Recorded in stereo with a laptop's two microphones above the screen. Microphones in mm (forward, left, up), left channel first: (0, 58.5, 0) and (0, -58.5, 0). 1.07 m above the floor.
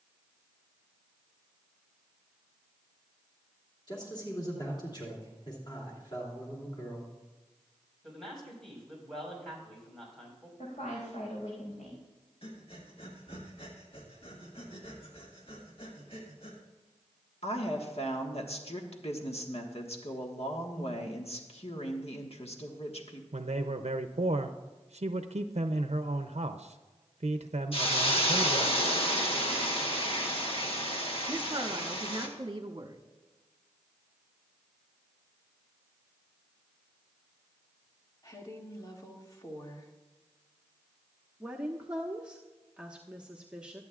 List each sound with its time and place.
3.9 s a man speaking: 40° left (ahead or behind), 3 m
8.0 s a man speaking: 5° left (ahead or behind), 6 m
10.6 s a woman speaking: 85° left, 5 m
12.4 s breathing: 55° left (ahead or behind), 1.7 m
17.4 s a woman speaking: 60° left (ahead or behind), 1.4 m
23.3 s a man speaking: 70° right (ahead or behind), 0.5 m
27.7 s a hiss: 55° left (ahead or behind), 1.3 m
31.3 s a woman speaking: 40° right (ahead or behind), 1.3 m
38.2 s a woman speaking: 30° left (ahead or behind), 2.5 m
41.4 s a woman speaking: 10° right (ahead or behind), 1.2 m